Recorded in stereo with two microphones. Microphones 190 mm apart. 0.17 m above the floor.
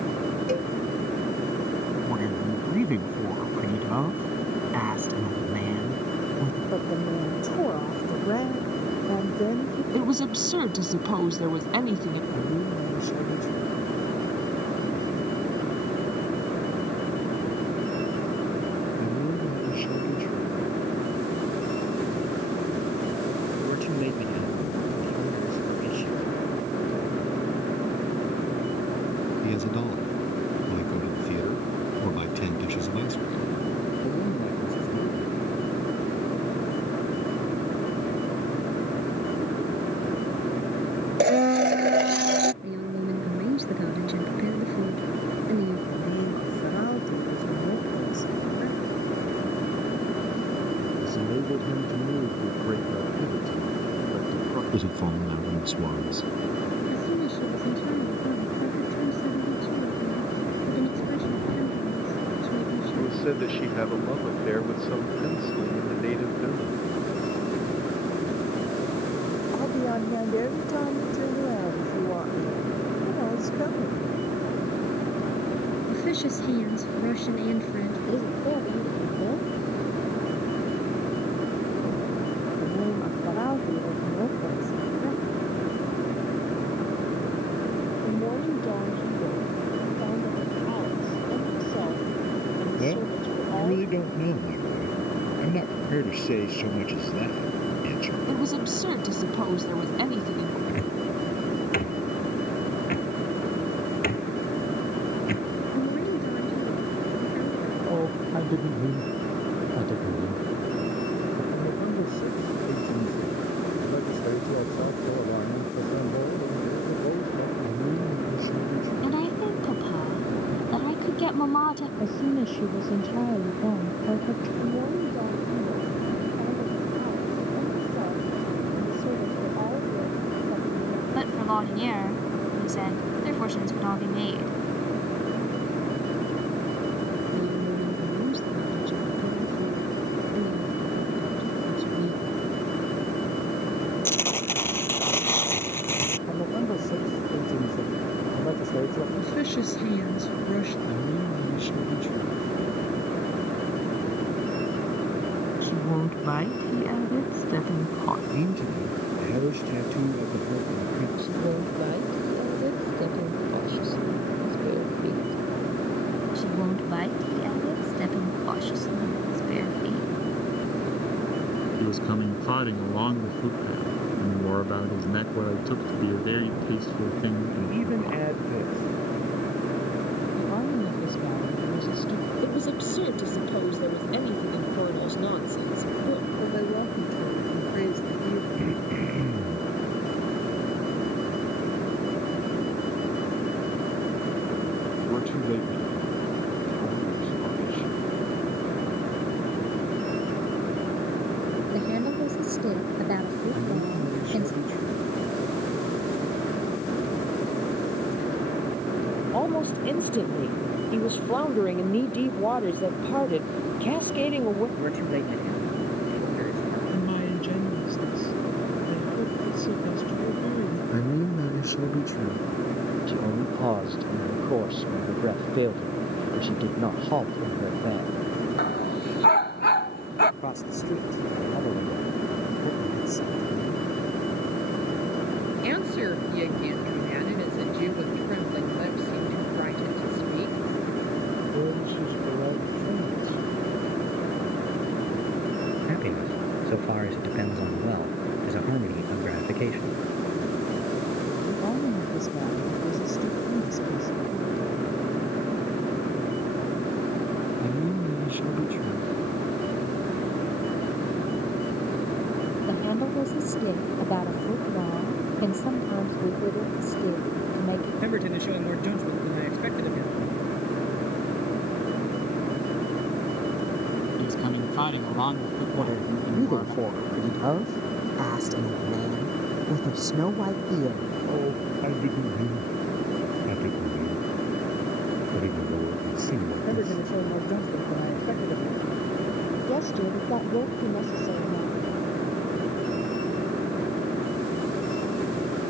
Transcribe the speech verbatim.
"What are you grieving for, Peter?" asked another man. But the man tore off the red, and then he... It was absurd to suppose there was anything in every man shall be true. Every man shall be true. You were too late, Madame. The owners will get you. He has a dollar. Will he go to the theater or buy ten dishes of ice cream? It had fallen out on the swans. As soon as she was entirely gone, Frederick turned suddenly to her with an expression of tenderness which made me shudder. It was said that she had a love affair with some princeling in the native village. I'll be on hand every time you turn around if you want me. You know it's coming. Officious hands, Russian and French. It isn't fair for you to come here. The name of Feraldi was no place in Prussia. The morning dawned he woke and found that the palace and himself and the well, servants were all... I really don't know, my boy. I'm not prepared to say so much as that, answered. It was absurd to suppose there was anything in... The morning dawned he woke and found that the... Oh, I didn't mean... I beg your pardon. On November sixth, eighteen sixty, the legislature of South Carolina assembled and gave the vote that every man shall be true. And I think, Papa, that I could get Mamma to... As soon as she was entirely gone, Frederick... The morning dawned he woke and found that the palace and himself and the servants were all rich, having nothing. But for Laudonnière, he said, their fortunes could all be made. The young woman arranged the cottage and prepared the food, and the youth departed after the first meal. On November sixth, eighteen sixty, the legislature... Officious hands rushed... Every man shall be true. She won't bite, he added, stepping cautiously. Meantime, the hellish tattoo of the Harping Prince... She won't bite, he added, stepping cautiously with his bare feet. She won't bite, he added, stepping cautiously with his bare feet. He was coming plodding along the footpath, and wore about his neck what I took to be a very tasteful thing. And even add this. The arming of his family was a stu- It was absurd to suppose there was anything in Coronel's nonsense, but though they welcomed her and praised the view. You are too late, Madame. The orders are issued. The handle was a stick about a foot Every long. Man shall and be true. Almost instantly, he was floundering in knee-deep waters that parted, cascading away. You are too late, Madame. The orders are... In my ingenuousness, I hoped that Sylvester were very young. I mean that it shall be true. She only paused in her course when her breath failed her, but she did not halt in her advance. Across the street, at another window, the curtain had seemed to be moving. Answer, he again commanded, as the Jew with trembling lips seemed too frightened to speak. Where is his beloved France? Happiness, so far as it depends on wealth, is a harmony of gratification. The arming of his family was a stupendous piece of work. I mean that it shall be true. The handle was a stick about a foot long, and sometimes we whittled the stick to make it... Pemberton is showing more judgment than I expected of him. He was coming plodding along the footpath. What are you grieving for, pretty dove? Asked an old man with a snow-white beard. Oh, I didn't mean... I beg pardon. I didn't know it would seem like Pemberton this. is showing more judgment than I expected of him. Yes, dear, but that won't be necessary now.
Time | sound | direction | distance
0.5 | a cowbell | 45° right (ahead or behind) | ?
2.0 | a woman speaking | 10° right (ahead or behind) | ?
6.7 | a woman speaking | 20° left (ahead or behind) | ?
9.9 | a woman speaking | 25° right (ahead or behind) | ?
12.3 | a man speaking | 35° left (ahead or behind) | ?
19.0 | a man speaking | 50° left (ahead or behind) | ?
23.6 | a man speaking | 45° right (ahead or behind) | ?
29.4 | a man speaking | 35° left (ahead or behind) | ?
34.0 | a man speaking | 50° left (ahead or behind) | ?
41.2 | a blender | 60° right (ahead or behind) | ?
42.6 | a woman speaking | 65° right (ahead or behind) | ?
45.9 | a woman speaking | 70° left (ahead or behind) | ?
51.0 | a man speaking | 20° right (ahead or behind) | ?
54.7 | a man speaking | 30° right (ahead or behind) | ?
56.9 | a woman speaking | 65° left (ahead or behind) | ?
62.9 | a man speaking | centre (ahead or behind) | ?
69.5 | a woman speaking | 15° left (ahead or behind) | ?
75.9 | a woman speaking | 60° left (ahead or behind) | ?
78.1 | a woman speaking | 35° left (ahead or behind) | ?
82.6 | a woman speaking | 15° left (ahead or behind) | ?
88.0 | a woman speaking | 25° left (ahead or behind) | ?
92.8 | a man speaking | 50° left (ahead or behind) | ?
98.3 | a woman speaking | 25° right (ahead or behind) | ?
100.7 | a cupboard door | 50° left (ahead or behind) | ?
105.7 | a woman speaking | 60° left (ahead or behind) | ?
107.9 | a man speaking | 25° right (ahead or behind) | ?
111.5 | a man speaking | 80° left | ?
117.6 | a man speaking | 15° right (ahead or behind) | ?
119.0 | a woman speaking | 30° left (ahead or behind) | ?
122.0 | a woman speaking | centre (ahead or behind) | ?
124.6 | a woman speaking | 40° right (ahead or behind) | ?
131.2 | a woman speaking | centre (ahead or behind) | ?
137.3 | a woman speaking | 75° right (ahead or behind) | ?
144.1 | tearing paper | 10° left (ahead or behind) | ?
146.3 | a man speaking | 15° left (ahead or behind) | ?
149.2 | a woman speaking | 65° left (ahead or behind) | ?
150.9 | a man speaking | 30° left (ahead or behind) | ?
155.6 | a woman speaking | 10° left (ahead or behind) | ?
158.3 | a man speaking | 60° right (ahead or behind) | ?
161.2 | a woman speaking | 50° right (ahead or behind) | ?
166.3 | a woman speaking | centre (ahead or behind) | ?
171.8 | a man speaking | 25° left (ahead or behind) | ?
177.5 | a man speaking | 45° right (ahead or behind) | ?
180.4 | a woman speaking | 25° left (ahead or behind) | ?
182.4 | a woman speaking | 75° left (ahead or behind) | ?
186.4 | a woman speaking | 50° left (ahead or behind) | ?
188.6 | throat clearing | 50° right (ahead or behind) | ?
195.1 | a man speaking | 5° left (ahead or behind) | ?
201.7 | a woman speaking | 50° right (ahead or behind) | ?
203.5 | a man speaking | 85° right | ?
209.3 | a woman speaking | 10° left (ahead or behind) | ?
214.8 | a man speaking | 55° right (ahead or behind) | ?
216.9 | a woman speaking | 40° left (ahead or behind) | ?
220.9 | a man speaking | 15° left (ahead or behind) | ?
223.1 | a man speaking | 25° right (ahead or behind) | ?
228.6 | a dog barking | 60° left (ahead or behind) | ?
230.4 | a man speaking | 35° left (ahead or behind) | ?
235.6 | a woman speaking | 55° right (ahead or behind) | ?
241.5 | a man speaking | 45° right (ahead or behind) | ?
245.9 | a man speaking | 55° right (ahead or behind) | ?
251.5 | a woman speaking | 20° left (ahead or behind) | ?
257.6 | a man speaking | 10° right (ahead or behind) | ?
262.6 | a woman speaking | 15° left (ahead or behind) | ?
268.0 | a man speaking | 55° right (ahead or behind) | ?
274.2 | a man speaking | 30° left (ahead or behind) | ?
275.7 | a woman speaking | 20° right (ahead or behind) | ?
281.3 | a man speaking | 45° right (ahead or behind) | ?
286.7 | a man speaking | 50° left (ahead or behind) | ?
289.7 | a woman speaking | 35° left (ahead or behind) | ?